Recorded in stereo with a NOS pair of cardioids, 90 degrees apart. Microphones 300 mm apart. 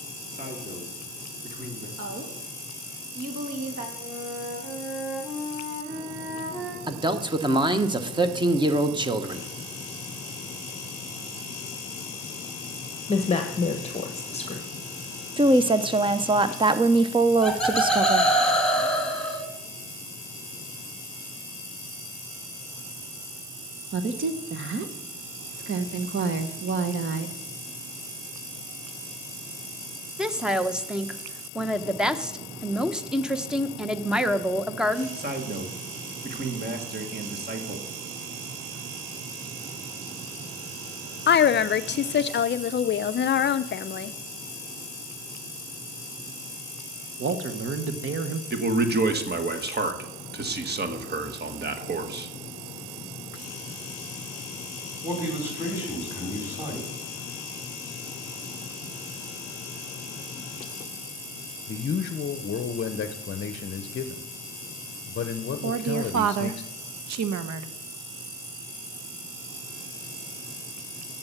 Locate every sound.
0.3 s a man speaking: 30° right, 3.5 m
2.0 s a woman speaking: 55° right, 2.5 m
4.0 s a flute: 5° right, 5 m
6.9 s a man speaking: 15° right, 1.1 m
13.1 s a woman speaking: 20° left, 1.0 m
15.4 s a woman speaking: 15° right, 0.6 m
17.4 s laughter: straight ahead, 3.5 m
23.9 s a woman speaking: 40° right, 1.3 m
30.2 s a woman speaking: straight ahead, 0.8 m
35.1 s a man speaking: 35° right, 2.0 m
41.3 s a woman speaking: 40° left, 0.5 m
47.2 s a man speaking: 45° right, 1.2 m
48.5 s a man speaking: 35° right, 1.3 m
55.0 s a man speaking: 10° right, 5 m
61.7 s a man speaking: 40° left, 0.7 m
65.6 s a woman speaking: 60° right, 0.9 m